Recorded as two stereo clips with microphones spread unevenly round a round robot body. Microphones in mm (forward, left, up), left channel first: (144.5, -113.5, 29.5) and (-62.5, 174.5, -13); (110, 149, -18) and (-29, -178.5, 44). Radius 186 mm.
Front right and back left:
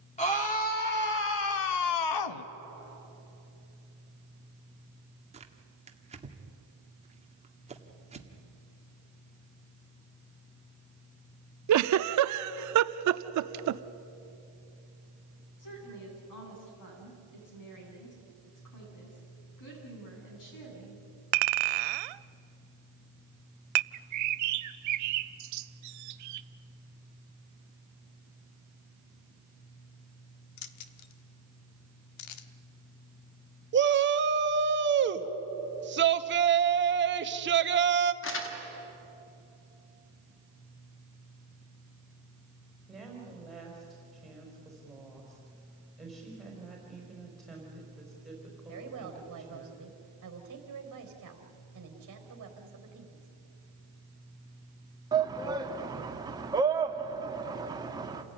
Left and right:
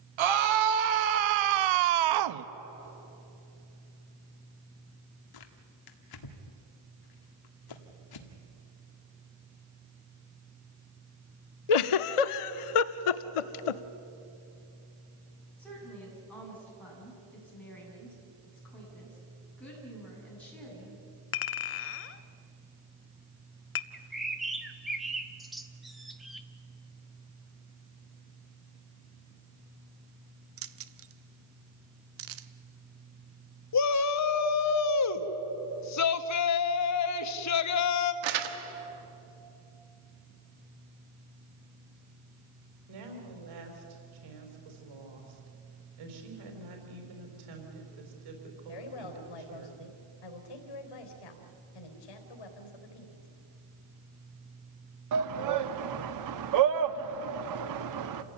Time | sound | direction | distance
0.2 | a scream | 130° right | 1.6 m
5.3 | tearing paper | 55° left | 1.8 m
11.7 | a giggle | 80° left | 0.7 m
15.6 | a woman speaking | 20° right | 9 m
21.3 | a clink | 120° left | 0.5 m
23.9 | a bird | 150° left | 0.8 m
30.6 | keys jangling | 60° right | 1.1 m
33.7 | a shout | 80° left | 1.2 m
38.2 | crumpling | 115° right | 1.6 m
42.9 | a woman speaking | 145° right | 4 m
48.7 | a woman speaking | 75° left | 3.5 m
55.1 | a shout | 155° right | 1.3 m